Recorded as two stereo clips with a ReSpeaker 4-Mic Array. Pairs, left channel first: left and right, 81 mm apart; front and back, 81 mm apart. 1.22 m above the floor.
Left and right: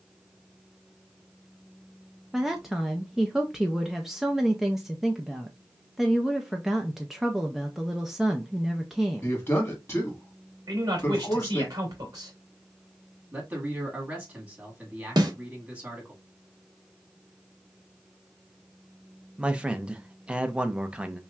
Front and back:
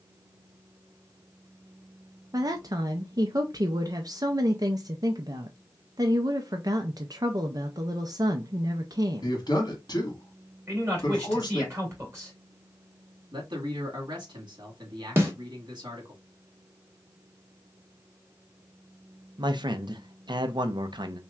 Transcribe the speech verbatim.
By that time, he hoped he would have so many things to think about that he would have forgotten to trouble about the little son who never came. They have done it, too. I do not but wish to see they... account books. Let the reader arrest himself in the act of reading this article. My friend, add one more kindness.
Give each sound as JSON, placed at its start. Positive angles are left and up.
{"t": 2.3, "sound": "a woman speaking", "azimuth_deg": -175, "distance_m": 0.5}
{"t": 9.2, "sound": "a man speaking", "azimuth_deg": 30, "distance_m": 1.8}
{"t": 10.7, "sound": "a man speaking", "azimuth_deg": -130, "distance_m": 2.5}
{"t": 13.3, "sound": "a man speaking", "azimuth_deg": -160, "distance_m": 1.8}
{"t": 15.2, "sound": "a snare drum", "azimuth_deg": -125, "distance_m": 1.3}
{"t": 19.4, "sound": "a man speaking", "azimuth_deg": -170, "distance_m": 0.7}